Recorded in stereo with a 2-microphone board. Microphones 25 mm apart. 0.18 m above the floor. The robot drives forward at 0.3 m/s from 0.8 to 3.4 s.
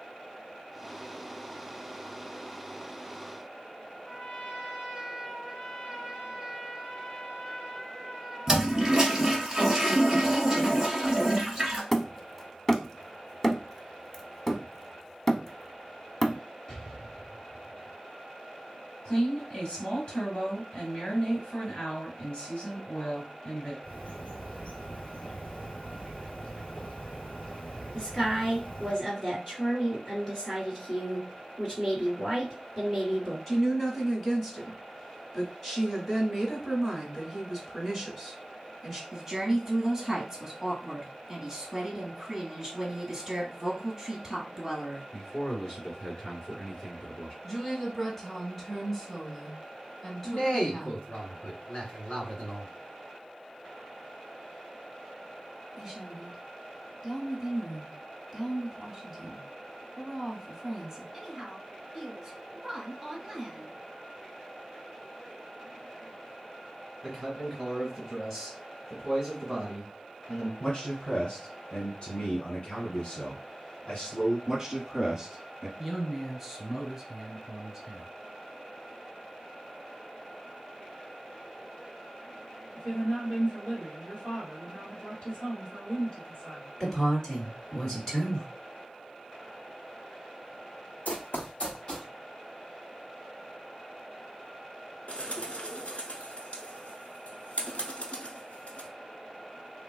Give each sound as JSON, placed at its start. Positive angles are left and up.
{"t": 4.0, "sound": "a trumpet", "side_deg": 30, "distance_m": 2.0}
{"t": 8.5, "sound": "a toilet flushing", "side_deg": -20, "distance_m": 1.3}
{"t": 11.9, "sound": "hammering", "side_deg": 15, "distance_m": 0.5}
{"t": 16.7, "sound": "an explosion", "side_deg": 25, "distance_m": 1.9}
{"t": 19.1, "sound": "a woman speaking", "side_deg": 45, "distance_m": 2.5}
{"t": 23.8, "sound": "a bird", "side_deg": 65, "distance_m": 1.9}
{"t": 27.9, "sound": "a woman speaking", "side_deg": 20, "distance_m": 2.0}
{"t": 33.5, "sound": "a woman speaking", "side_deg": 10, "distance_m": 1.5}
{"t": 39.1, "sound": "a woman speaking", "side_deg": -20, "distance_m": 1.4}
{"t": 45.1, "sound": "a man speaking", "side_deg": 25, "distance_m": 2.0}
{"t": 47.4, "sound": "a woman speaking", "side_deg": 5, "distance_m": 1.1}
{"t": 50.2, "sound": "a man speaking", "side_deg": 50, "distance_m": 2.0}
{"t": 55.8, "sound": "a woman speaking", "side_deg": -10, "distance_m": 1.5}
{"t": 61.1, "sound": "a woman speaking", "side_deg": -5, "distance_m": 1.5}
{"t": 67.0, "sound": "a man speaking", "side_deg": 5, "distance_m": 1.2}
{"t": 70.6, "sound": "a man speaking", "side_deg": 45, "distance_m": 1.5}
{"t": 74.5, "sound": "a man speaking", "side_deg": -20, "distance_m": 1.4}
{"t": 75.8, "sound": "a man speaking", "side_deg": 0, "distance_m": 1.5}
{"t": 82.7, "sound": "a woman speaking", "side_deg": 30, "distance_m": 2.5}
{"t": 86.8, "sound": "a woman speaking", "side_deg": 20, "distance_m": 1.9}
{"t": 91.0, "sound": "running footsteps", "side_deg": 75, "distance_m": 0.6}
{"t": 95.1, "sound": "a bird", "side_deg": 60, "distance_m": 0.8}